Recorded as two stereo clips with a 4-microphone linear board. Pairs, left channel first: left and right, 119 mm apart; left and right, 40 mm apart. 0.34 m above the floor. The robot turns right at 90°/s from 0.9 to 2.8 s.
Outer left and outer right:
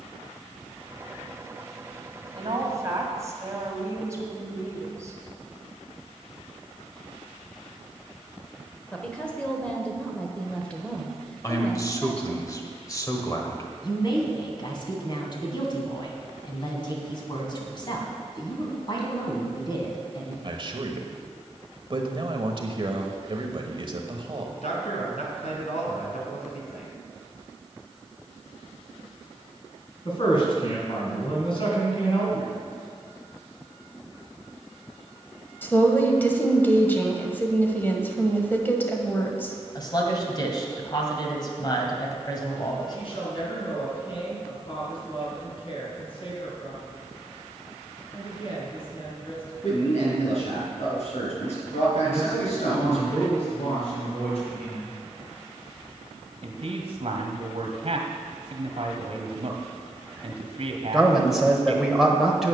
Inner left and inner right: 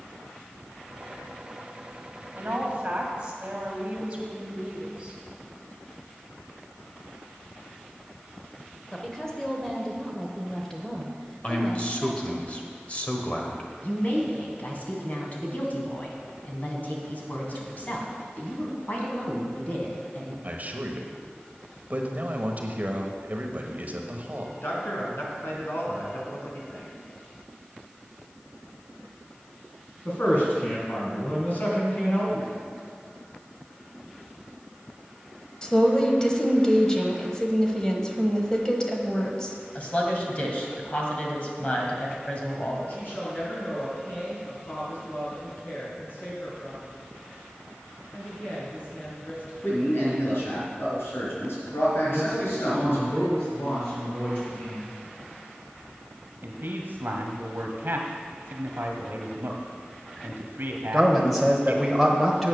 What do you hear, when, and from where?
2.4 s a woman speaking: 70° right, 2 m; by 5.2 s 30° right, 2 m
8.9 s a woman speaking: 10° left (ahead or behind), 1.3 m
11.4 s a man speaking: 30° left (ahead or behind), 1.3 m
13.8 s a woman speaking: 40° left (ahead or behind), 2.5 m
20.4 s a man speaking: 45° right (ahead or behind), 1.1 m
24.6 s a man speaking: 75° left (ahead or behind), 3 m
30.1 s a man speaking: 45° left (ahead or behind), 3 m
35.6 s a woman speaking: 15° left (ahead or behind), 1.3 m
39.8 s a man speaking: 35° left (ahead or behind), 2 m
42.9 s a woman speaking: 50° left (ahead or behind), 4 m
49.6 s a man speaking: 70° left (ahead or behind), 4 m
52.0 s a man speaking: 60° left (ahead or behind), 3.5 m
56.4 s a man speaking: 60° right (ahead or behind), 1.6 m
60.9 s a man speaking: centre (ahead or behind), 1.0 m